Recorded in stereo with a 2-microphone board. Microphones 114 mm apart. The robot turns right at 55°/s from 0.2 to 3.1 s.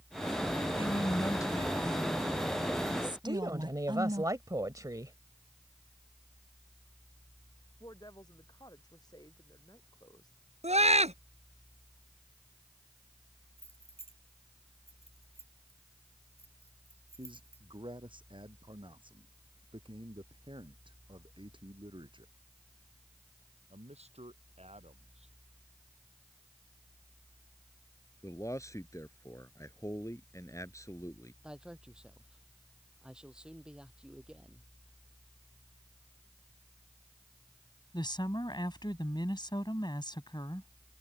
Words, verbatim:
Still, don't any of us like poetry. Four devils in the cottage were saved in their night clothes. Yeah. His Gratus ad Parnassum became the parent of etude literature. A Mister Adams. The lawsuit, therefore, I wholly and absolutely... Divert yourself. I shall soon be at you again. The summer after the Minnesota Massacre,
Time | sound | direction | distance
0.8 | a woman speaking | 105° left | ?
3.2 | a woman speaking | 35° right (ahead or behind) | ?
7.8 | a woman speaking | 35° left (ahead or behind) | ?
10.6 | a scream | 70° right (ahead or behind) | ?
13.6 | keys jangling | 60° left (ahead or behind) | ?
17.2 | a man speaking | 45° right (ahead or behind) | ?
23.7 | a man speaking | 70° right (ahead or behind) | ?
28.2 | a man speaking | 25° left (ahead or behind) | ?
31.4 | a man speaking | 5° right (ahead or behind) | ?
37.9 | a woman speaking | 40° left (ahead or behind) | ?